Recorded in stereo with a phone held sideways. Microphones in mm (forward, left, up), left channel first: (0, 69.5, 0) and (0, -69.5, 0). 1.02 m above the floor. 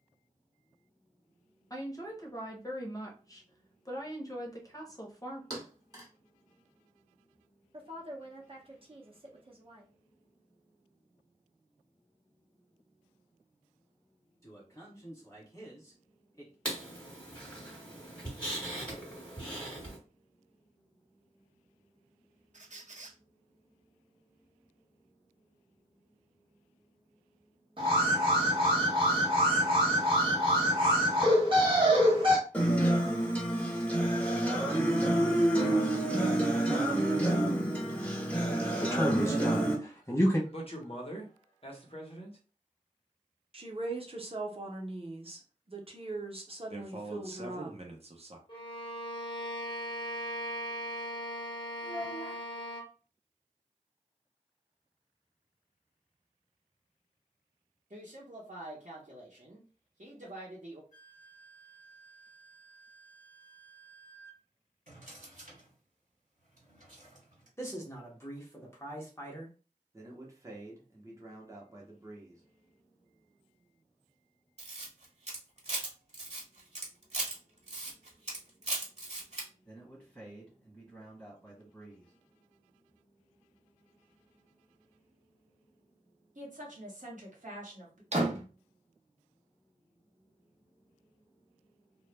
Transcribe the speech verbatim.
I enjoyed the ride very much, but I enjoyed the castle far more. Her father went up after tea to sit with his wife. To a conscience like his, it... And you can... But your mother? Asked the president. She raised herself on her knees. The tears suddenly filled her up. There followed several minutes of silence. To simplify calculation, he divided the... This is not a brief for the prize fighter. Then it would fade and be drowned out by the breeze. Then it would fade and be drowned out by the breeze. He had such an eccentric fashion of...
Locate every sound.
1.7 s a woman speaking: 25° left (ahead or behind), 0.6 m
5.5 s a thud: 30° right (ahead or behind), 1.0 m
7.7 s a woman speaking: 40° right (ahead or behind), 0.7 m
14.4 s a man speaking: 20° left (ahead or behind), 1.3 m
16.6 s writing: 10° left (ahead or behind), 1.2 m
22.5 s a squeak: 60° right (ahead or behind), 0.5 m
27.8 s an alarm: 40° right (ahead or behind), 1.0 m
32.5 s a guitar: 10° left (ahead or behind), 0.8 m
38.8 s a man speaking: 15° left (ahead or behind), 0.6 m
40.5 s a man speaking: 45° left (ahead or behind), 0.8 m
43.5 s a woman speaking: 45° right (ahead or behind), 0.6 m
46.7 s a man speaking: 45° right (ahead or behind), 0.6 m
48.5 s a violin: 35° left (ahead or behind), 0.7 m
51.8 s a child speaking: 10° left (ahead or behind), 1.2 m
57.9 s a man speaking: 60° right (ahead or behind), 0.7 m
60.9 s a flute: 60° left (ahead or behind), 0.9 m
64.9 s a drawer: 65° right (ahead or behind), 1.3 m
67.6 s a man speaking: 20° left (ahead or behind), 0.7 m
69.9 s a man speaking: 20° right (ahead or behind), 0.7 m
74.6 s a camera shutter: 50° right (ahead or behind), 1.1 m
79.7 s a man speaking: 10° left (ahead or behind), 1.5 m
86.3 s a woman speaking: 65° right (ahead or behind), 1.1 m
88.1 s a door slam: 50° right (ahead or behind), 0.7 m